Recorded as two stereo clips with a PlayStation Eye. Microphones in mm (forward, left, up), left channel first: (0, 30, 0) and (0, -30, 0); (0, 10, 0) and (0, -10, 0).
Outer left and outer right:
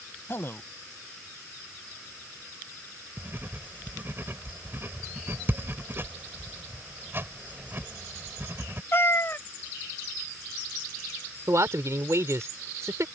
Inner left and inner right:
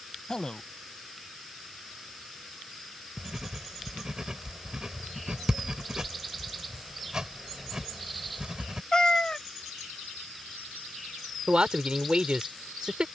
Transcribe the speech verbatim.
Hello. So after beginning wages.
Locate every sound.
0.3 s a man speaking: 40° left (ahead or behind)
3.2 s writing: 35° right (ahead or behind)
8.9 s a cat meowing: 40° left (ahead or behind)
11.5 s a man speaking: 55° right (ahead or behind)